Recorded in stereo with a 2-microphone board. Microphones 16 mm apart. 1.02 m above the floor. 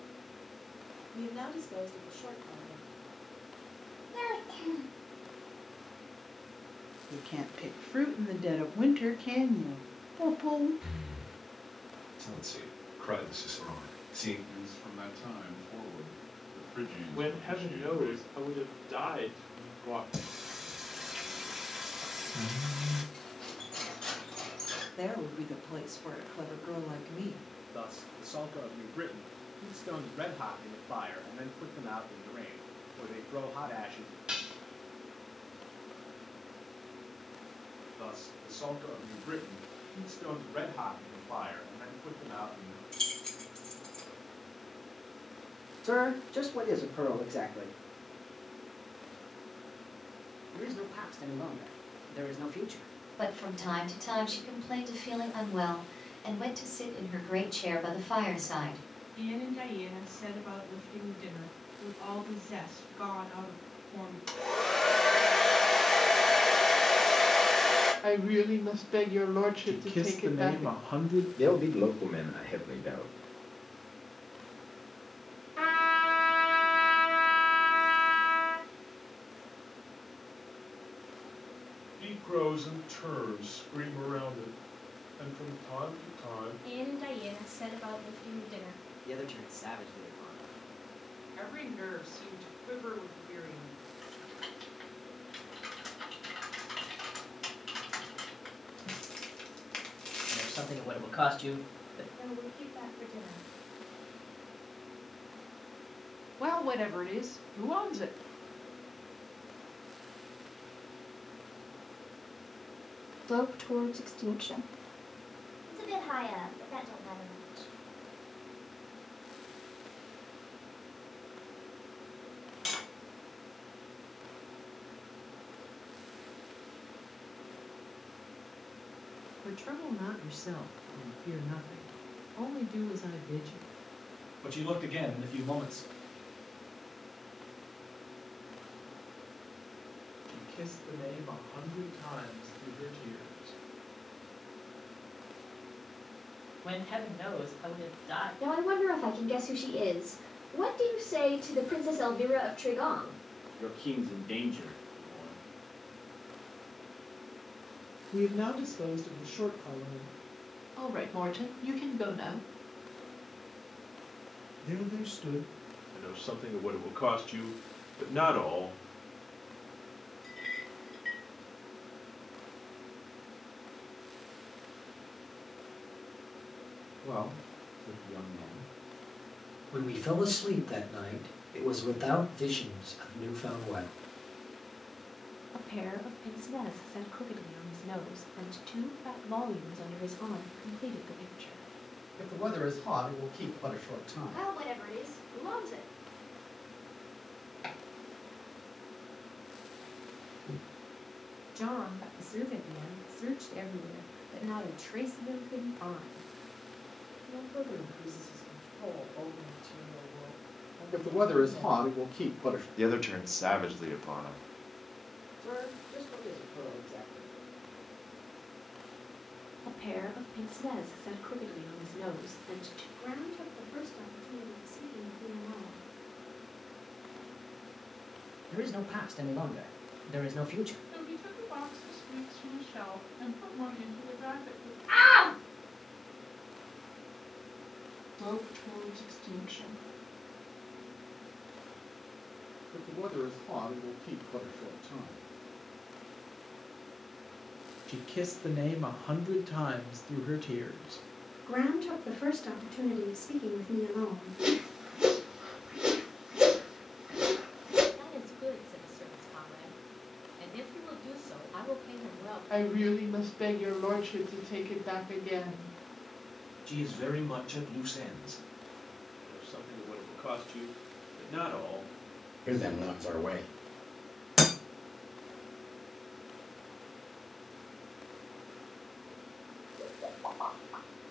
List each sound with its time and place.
1.1 s a woman speaking: 65° left (ahead or behind), 1.4 m
4.1 s a child speaking: 55° left (ahead or behind), 1.5 m
7.1 s a woman speaking: 40° right (ahead or behind), 0.5 m
10.8 s breathing: 55° right (ahead or behind), 1.0 m
12.2 s a man speaking: 60° left (ahead or behind), 2 m
14.5 s a man speaking: 60° left (ahead or behind), 2 m
17.1 s a man speaking: 40° right (ahead or behind), 0.8 m
20.1 s singing: 25° right (ahead or behind), 0.8 m
23.1 s cutlery clinking: 60° left (ahead or behind), 1.3 m
25.0 s a woman speaking: 15° left (ahead or behind), 0.9 m
27.7 s a man speaking: 45° right (ahead or behind), 0.5 m
34.3 s dishes clattering: 65° right (ahead or behind), 0.8 m
38.0 s a man speaking: 40° left (ahead or behind), 1.4 m
42.9 s keys jangling: 60° left (ahead or behind), 0.9 m
45.8 s a man speaking: 5° left (ahead or behind), 1.3 m
50.5 s a man speaking: 15° right (ahead or behind), 0.7 m
53.2 s a woman speaking: 15° left (ahead or behind), 1.7 m
59.1 s a woman speaking: 60° left (ahead or behind), 2 m
64.3 s a hair dryer: 50° left (ahead or behind), 0.9 m
68.0 s a woman speaking: 10° right (ahead or behind), 0.7 m
69.7 s a man speaking: 25° right (ahead or behind), 0.5 m
71.4 s a man speaking: 40° left (ahead or behind), 1.6 m
75.6 s a trumpet: 5° left (ahead or behind), 1.9 m
82.0 s a man speaking: 60° left (ahead or behind), 1.8 m
86.6 s a woman speaking: 20° right (ahead or behind), 1.0 m
89.1 s a man speaking: 35° left (ahead or behind), 0.9 m
91.4 s a woman speaking: 60° left (ahead or behind), 1.7 m
94.0 s typing on a keyboard: centre (ahead or behind), 1.3 m
98.8 s a crack: 55° left (ahead or behind), 1.0 m
100.3 s a man speaking: 75° left (ahead or behind), 1.4 m
102.2 s a woman speaking: 20° left (ahead or behind), 1.8 m
106.4 s a woman speaking: 20° right (ahead or behind), 0.6 m
113.3 s a woman speaking: 50° left (ahead or behind), 0.7 m
115.7 s a woman speaking: 15° left (ahead or behind), 1.6 m
122.7 s tapping: 5° left (ahead or behind), 2 m
129.4 s a woman speaking: 5° right (ahead or behind), 0.8 m
134.4 s a man speaking: 60° left (ahead or behind), 1.9 m
140.3 s a man speaking: 55° left (ahead or behind), 1.0 m
146.6 s a man speaking: 30° left (ahead or behind), 1.5 m
148.4 s a woman speaking: 60° left (ahead or behind), 1.3 m
153.6 s a man speaking: 45° left (ahead or behind), 1.5 m
158.1 s a woman speaking: 60° left (ahead or behind), 0.7 m
160.8 s a woman speaking: centre (ahead or behind), 0.7 m
164.6 s a man speaking: 20° right (ahead or behind), 0.8 m
165.9 s a man speaking: 55° left (ahead or behind), 1.0 m
170.2 s a clink: 10° left (ahead or behind), 0.6 m
177.0 s a man speaking: 65° left (ahead or behind), 1.3 m
179.7 s a man speaking: 20° left (ahead or behind), 1.4 m
185.5 s a woman speaking: 45° left (ahead or behind), 0.8 m
192.2 s a man speaking: 60° left (ahead or behind), 2 m
194.3 s a woman speaking: 30° left (ahead or behind), 1.1 m
197.6 s chopping: 20° left (ahead or behind), 1.5 m
201.6 s a woman speaking: 25° right (ahead or behind), 0.8 m
207.3 s a woman speaking: 20° left (ahead or behind), 0.9 m
210.9 s a man speaking: 35° left (ahead or behind), 0.9 m
212.8 s a man speaking: 5° left (ahead or behind), 0.6 m
215.4 s a man speaking: 60° left (ahead or behind), 1.6 m
219.7 s a woman speaking: 50° left (ahead or behind), 1.6 m
223.0 s a woman speaking: 30° left (ahead or behind), 1.7 m
228.5 s a man speaking: 30° right (ahead or behind), 0.8 m
230.9 s a woman speaking: 5° left (ahead or behind), 1.7 m
234.9 s a shout: 50° left (ahead or behind), 1.9 m
238.2 s a woman speaking: 60° left (ahead or behind), 2.0 m
242.7 s a man speaking: 35° left (ahead or behind), 0.9 m
247.9 s a man speaking: centre (ahead or behind), 0.5 m
251.5 s a woman speaking: 60° left (ahead or behind), 1.6 m
254.4 s a whoosh: 50° right (ahead or behind), 1.0 m
258.0 s a woman speaking: 15° right (ahead or behind), 1.0 m
262.5 s a woman speaking: 15° left (ahead or behind), 1.0 m
266.7 s a man speaking: 45° left (ahead or behind), 1.4 m
269.2 s a man speaking: 25° left (ahead or behind), 0.9 m
272.5 s a man speaking: 25° right (ahead or behind), 0.9 m
274.4 s breaking glass: 5° right (ahead or behind), 0.8 m
279.8 s a pop: 75° left (ahead or behind), 1.5 m